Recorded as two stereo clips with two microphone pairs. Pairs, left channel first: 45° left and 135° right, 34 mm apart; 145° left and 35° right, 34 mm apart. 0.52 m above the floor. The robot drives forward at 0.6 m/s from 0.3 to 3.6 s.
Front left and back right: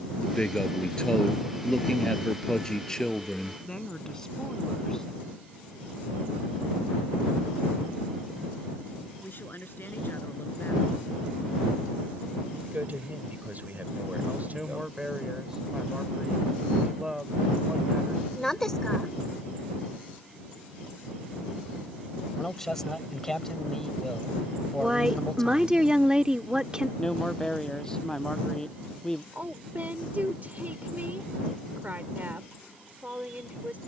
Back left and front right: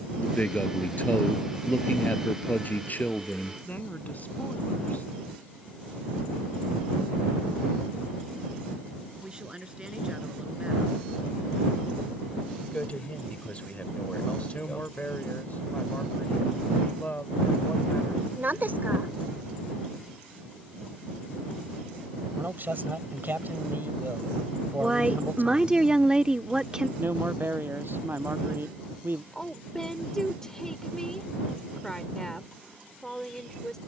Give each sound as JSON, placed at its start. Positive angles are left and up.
{"t": 0.2, "sound": "a man speaking", "azimuth_deg": 100}
{"t": 3.6, "sound": "a woman speaking", "azimuth_deg": 110}
{"t": 9.2, "sound": "a woman speaking", "azimuth_deg": 30}
{"t": 12.6, "sound": "a man speaking", "azimuth_deg": -165}
{"t": 14.5, "sound": "a man speaking", "azimuth_deg": 150}
{"t": 18.3, "sound": "a woman speaking", "azimuth_deg": -35}
{"t": 22.4, "sound": "a man speaking", "azimuth_deg": -35}
{"t": 24.8, "sound": "a woman speaking", "azimuth_deg": -85}
{"t": 27.0, "sound": "a man speaking", "azimuth_deg": -30}
{"t": 29.3, "sound": "a woman speaking", "azimuth_deg": -145}